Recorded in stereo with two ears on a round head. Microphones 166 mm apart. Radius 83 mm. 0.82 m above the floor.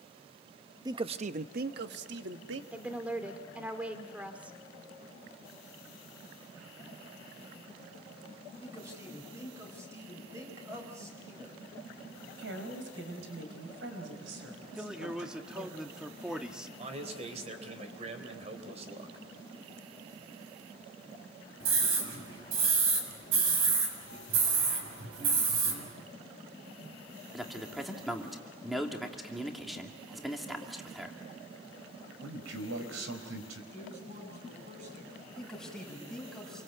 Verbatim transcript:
Think of Steven, think of Steven, think... They've been alerted and are waiting for us. Think of Steven, think of Steven, think of Steven. Caring is given to making friends of the servants. Hilliger was atonement for forties. On his face there came a grim and hopeless look. But up to the present moment, no direct communication has been established with her. Wouldn't you like something to do? Think of Steven, think of Steven.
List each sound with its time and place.
0.8 s a man speaking: 20° right (ahead or behind), 0.8 m; by 2.6 s 70° right (ahead or behind), 1.5 m
2.7 s a woman speaking: 10° right (ahead or behind), 1.9 m
8.6 s a man speaking: 15° right (ahead or behind), 5 m
12.4 s a woman speaking: 65° right (ahead or behind), 4.5 m
14.8 s a man speaking: 5° right (ahead or behind), 1.5 m
16.8 s a man speaking: 35° right (ahead or behind), 3.5 m
21.6 s a scream: 75° right (ahead or behind), 6.5 m
27.3 s a man speaking: centre (ahead or behind), 2.5 m
32.2 s a man speaking: 80° right, 4.5 m
33.7 s a woman speaking: 40° right (ahead or behind), 9 m
35.4 s a man speaking: 5° left (ahead or behind), 4 m